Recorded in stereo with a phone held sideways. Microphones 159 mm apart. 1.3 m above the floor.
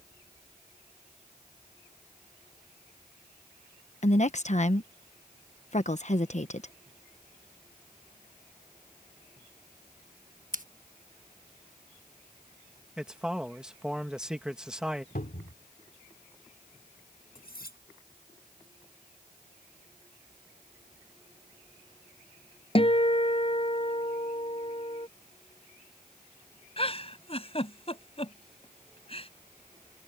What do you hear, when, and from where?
4.0 s a woman speaking: 50° left (ahead or behind)
10.5 s scissors: 60° right (ahead or behind)
13.0 s a man speaking: 5° right (ahead or behind)
15.2 s a cupboard door: 85° left
17.4 s cutlery clinking: 85° left
22.8 s a guitar: 40° left (ahead or behind)
26.8 s a giggle: 40° left (ahead or behind)